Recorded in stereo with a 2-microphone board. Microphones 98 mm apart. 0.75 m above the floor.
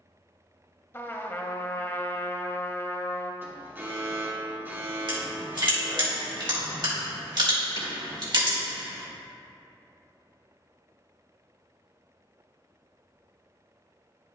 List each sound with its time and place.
0.9 s a trumpet: 25° left (ahead or behind), 0.7 m
3.4 s an alarm: 25° right (ahead or behind), 1.2 m
5.1 s crushing: 55° right (ahead or behind), 3 m
7.8 s breaking glass: 65° left (ahead or behind), 2 m